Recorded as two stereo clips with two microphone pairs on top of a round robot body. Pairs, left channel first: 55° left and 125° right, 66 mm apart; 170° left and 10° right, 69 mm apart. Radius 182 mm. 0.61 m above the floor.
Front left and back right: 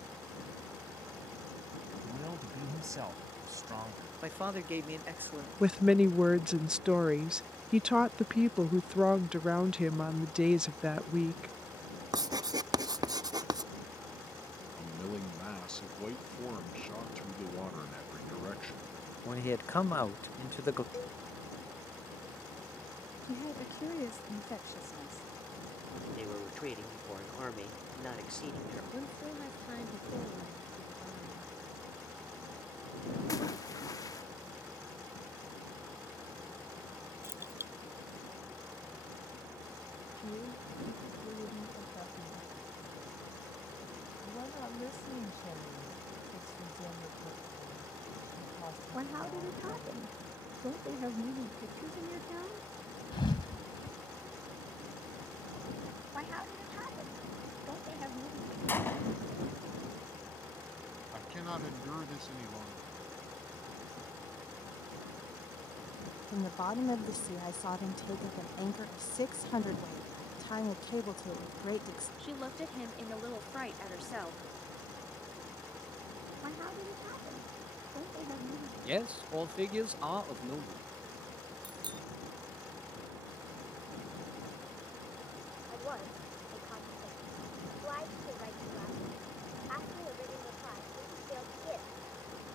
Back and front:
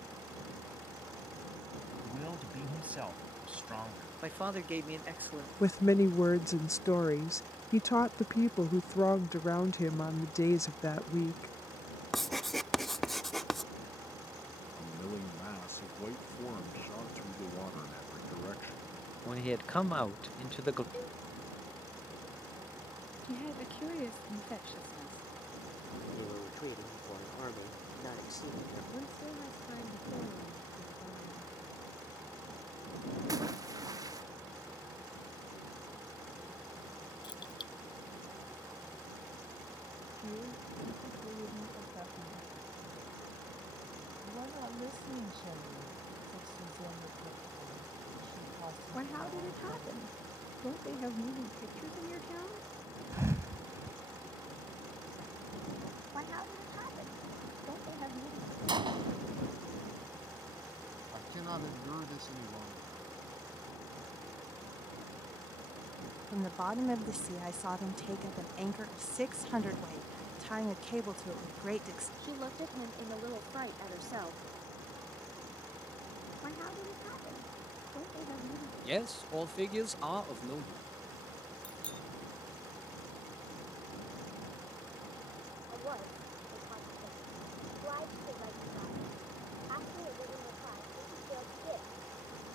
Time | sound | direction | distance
2.0 | a man speaking | 80° right | ?
4.2 | a man speaking | 75° right | ?
5.6 | a woman speaking | 175° left | ?
12.1 | writing | 105° right | ?
14.8 | a man speaking | 145° left | ?
19.2 | a man speaking | 105° left | ?
20.9 | a cowbell | 100° left | ?
23.2 | a woman speaking | 100° left | ?
26.2 | a man speaking | 135° left | ?
28.9 | a woman speaking | 125° left | ?
33.3 | a splash | 15° left | ?
37.2 | keys jangling | straight behind | ?
40.2 | a woman speaking | 40° left | ?
44.2 | a woman speaking | straight ahead | ?
48.9 | a woman speaking | 125° right | ?
53.1 | a thud | 45° left | ?
56.1 | a woman speaking | 50° right | ?
58.7 | a gunshot | 10° right | ?
61.1 | a man speaking | 45° right | ?
66.3 | a woman speaking | 70° left | ?
72.2 | a woman speaking | 40° right | ?
76.4 | a woman speaking | 145° right | ?
78.8 | a man speaking | 100° right | ?
81.6 | a bicycle bell | 115° right | ?
85.7 | a woman speaking | 35° right | ?